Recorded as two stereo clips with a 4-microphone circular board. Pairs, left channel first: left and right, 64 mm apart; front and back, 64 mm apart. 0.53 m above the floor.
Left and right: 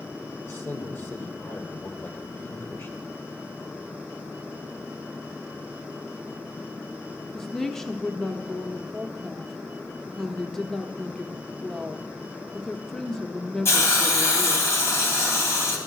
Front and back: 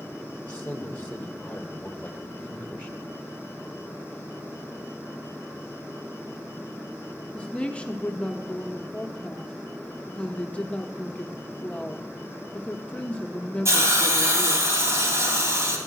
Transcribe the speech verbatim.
Slender City Island looked like a pinwheel shape. This nation would not go on the warpath because they did not think it well, but their friends had remembered where they lived.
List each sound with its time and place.
0.5 s a man speaking: 65° left, 2.0 m
7.3 s a woman speaking: 20° left, 1.1 m
13.7 s a hiss: 135° left, 3 m